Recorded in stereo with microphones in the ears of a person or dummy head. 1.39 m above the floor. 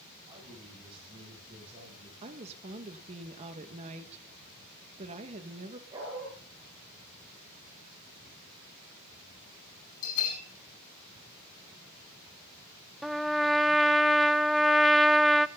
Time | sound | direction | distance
0.3 | a man speaking | 30° right (ahead or behind) | 9.5 m
2.2 | a woman speaking | 40° right (ahead or behind) | 2.0 m
5.9 | a dog barking | 20° right (ahead or behind) | 9.5 m
10.0 | a bell | 75° left (ahead or behind) | 5 m
13.0 | a trumpet | 5° right (ahead or behind) | 0.6 m